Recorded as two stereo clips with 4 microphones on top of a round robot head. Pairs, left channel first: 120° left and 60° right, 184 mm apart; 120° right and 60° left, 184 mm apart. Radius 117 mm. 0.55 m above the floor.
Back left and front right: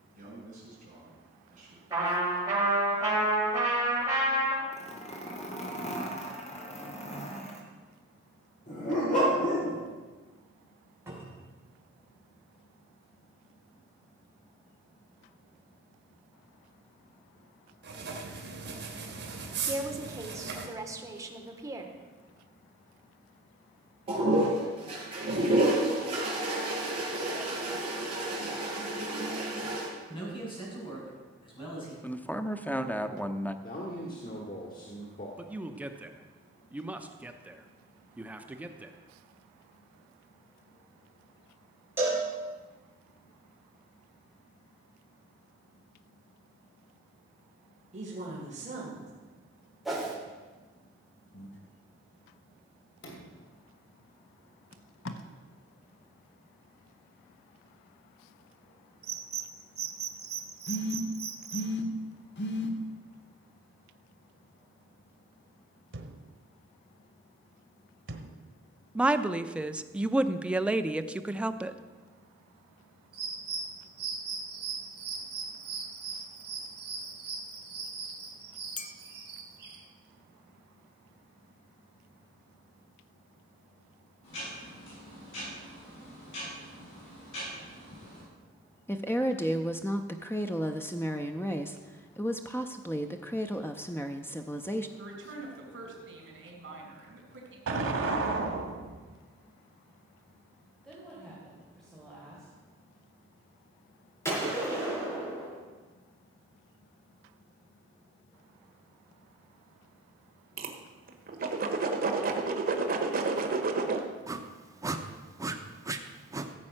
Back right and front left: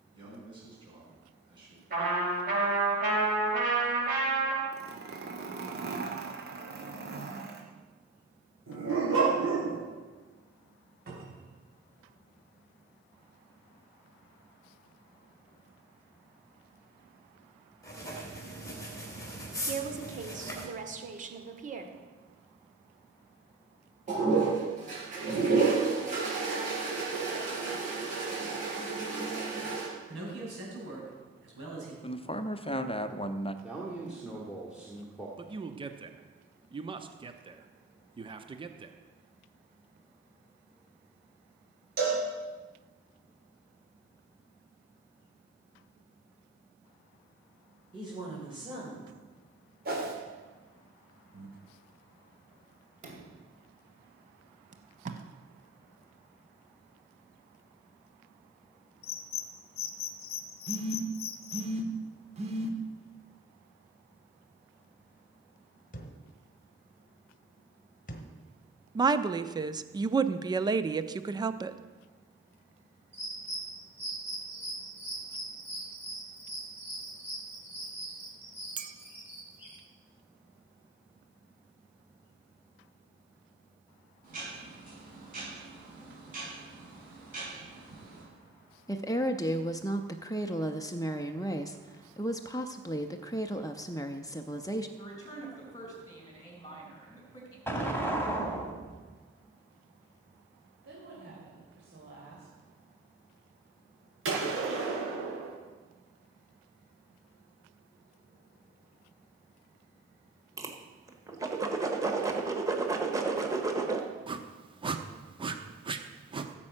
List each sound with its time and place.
0.1 s a man speaking: 5° right, 5 m
1.9 s a trumpet: 15° left, 7 m
4.7 s a zipper: 75° left, 2 m
8.7 s a dog barking: 70° left, 4.5 m
11.1 s a cupboard door: 20° left, 4 m
17.8 s writing: 50° right, 2.5 m
19.7 s a woman speaking: 15° left, 1.6 m
24.1 s a toilet flushing: 5° left, 5 m
30.1 s a man speaking: 60° left, 6 m
32.0 s a man speaking: 160° right, 0.8 m
33.6 s a man speaking: 140° left, 1.9 m
35.4 s a man speaking: 20° left, 0.9 m
42.0 s a cowbell: 20° left, 3.5 m
47.9 s a woman speaking: 5° right, 2.5 m
49.9 s a whoosh: 30° left, 2.5 m
51.3 s breathing: 100° left, 1.3 m
53.0 s a sliding door: 105° left, 2.5 m
54.7 s tape being pulled: 110° left, 0.8 m
59.0 s a bird: 115° right, 0.8 m
60.7 s a phone buzzing: 110° left, 1.2 m
65.9 s a thud: 75° right, 1.3 m
69.0 s a woman speaking: 20° left, 0.6 m
73.1 s a bird: 25° right, 4 m
78.8 s a clink: 85° left, 1.0 m
84.2 s ticking: 105° left, 7 m
88.9 s a woman speaking: 175° right, 0.6 m
95.0 s a woman speaking: 50° right, 4 m
97.7 s an explosion: 45° right, 1.5 m
100.8 s a woman speaking: 35° left, 2.5 m
104.2 s a gunshot: 45° left, 4.5 m
110.6 s a whoosh: 15° right, 1.2 m
114.3 s a whoosh: 10° left, 0.9 m